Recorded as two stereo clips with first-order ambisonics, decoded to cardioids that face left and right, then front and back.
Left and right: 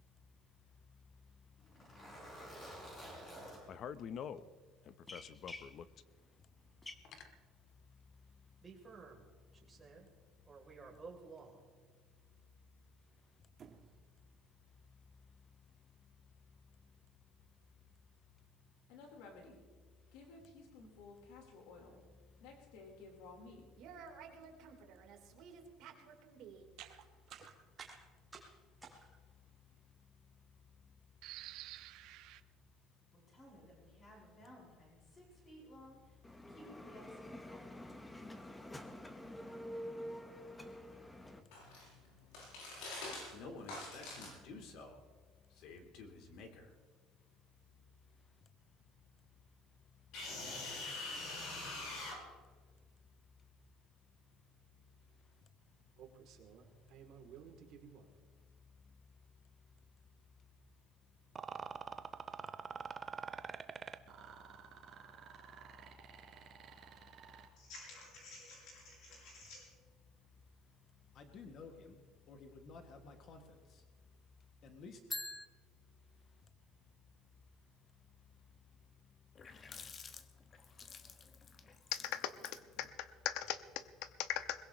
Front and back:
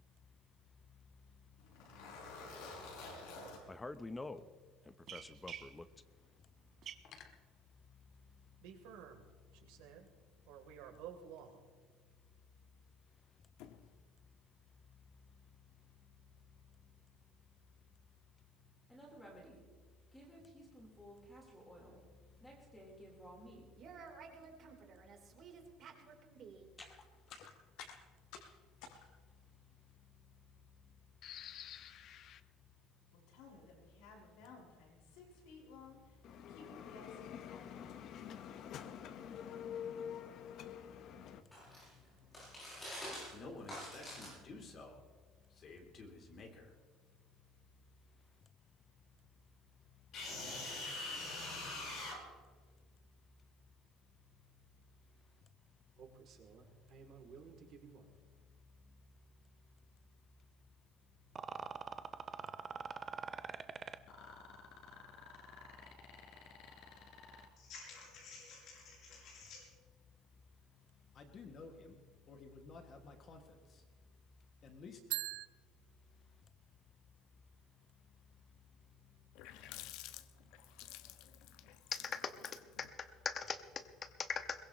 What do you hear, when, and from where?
1.6 s a zipper: 20° left, 6 m
3.7 s a man speaking: 75° left, 0.5 m
5.1 s a squeak: 160° left, 0.8 m
7.0 s cutlery clinking: 45° left, 1.3 m
8.6 s a man speaking: 165° right, 3 m
13.6 s a squeak: 25° right, 0.9 m
18.9 s a woman speaking: 85° left, 3 m
23.8 s a woman speaking: 125° right, 3 m
26.8 s footsteps: 75° right, 1.4 m; by 29.1 s straight ahead, 4 m
31.2 s a bird: 50° right, 0.5 m
33.1 s a woman speaking: 20° left, 6.5 m
36.2 s a bell: 15° left, 0.8 m
41.5 s footsteps: 80° left, 10 m
43.3 s a man speaking: 55° left, 2.5 m
50.1 s a scream: 55° left, 10 m
56.0 s a man speaking: 130° right, 2.5 m
61.4 s a rattle: 135° right, 0.5 m
64.1 s a rattle: 40° right, 2.5 m
67.6 s scissors: 50° left, 6.5 m
71.2 s a man speaking: 50° left, 1.5 m
75.1 s a bell: 170° left, 0.5 m
79.3 s a running tap: 25° left, 0.7 m
81.9 s a clap: 65° left, 0.7 m